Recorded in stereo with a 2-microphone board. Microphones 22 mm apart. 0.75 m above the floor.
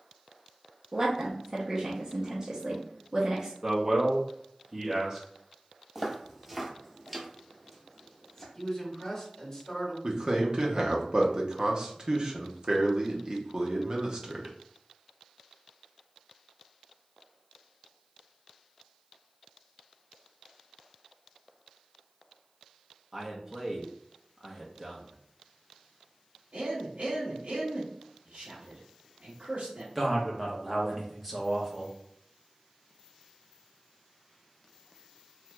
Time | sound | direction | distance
0.9 | a woman speaking | 30° right (ahead or behind) | 0.7 m
3.6 | a man speaking | 20° right (ahead or behind) | 1.0 m
6.0 | footsteps | 10° right (ahead or behind) | 0.9 m
8.5 | a man speaking | 30° left (ahead or behind) | 2.0 m
10.0 | a man speaking | 35° right (ahead or behind) | 0.7 m
23.1 | a man speaking | 10° right (ahead or behind) | 0.8 m
26.5 | a man speaking | 75° right (ahead or behind) | 1.8 m
29.9 | a man speaking | 5° right (ahead or behind) | 0.9 m